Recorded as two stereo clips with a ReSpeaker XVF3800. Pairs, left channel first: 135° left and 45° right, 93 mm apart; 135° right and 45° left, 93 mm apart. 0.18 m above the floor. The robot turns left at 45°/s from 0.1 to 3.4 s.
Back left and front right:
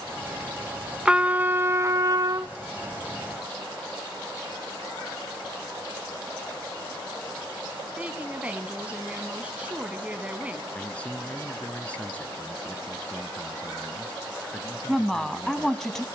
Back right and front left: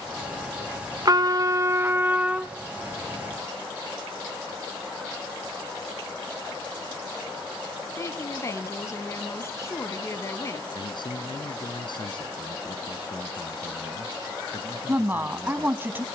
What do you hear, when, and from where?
1.1 s a trumpet: 30° left, 0.7 m; by 2.5 s 35° right, 0.7 m
8.0 s a woman speaking: 110° right, 1.2 m
10.7 s a man speaking: 150° right, 2 m
14.9 s a woman speaking: 60° left, 1.2 m